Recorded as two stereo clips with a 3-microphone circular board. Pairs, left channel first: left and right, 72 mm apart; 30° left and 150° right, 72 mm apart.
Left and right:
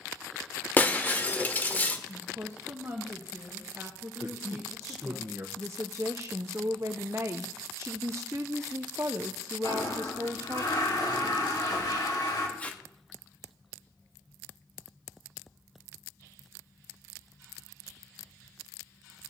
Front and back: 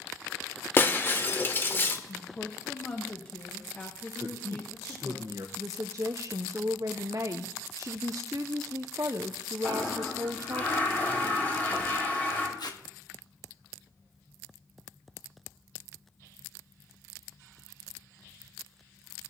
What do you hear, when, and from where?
0.8 s breaking glass: 55° left, 1.0 m
2.1 s a woman speaking: 40° right, 1.0 m
4.2 s a man speaking: 140° right, 1.1 m
5.6 s a woman speaking: 130° right, 0.5 m
9.6 s a toilet flushing: 95° left, 3 m
12.6 s tape being pulled: 25° left, 1.1 m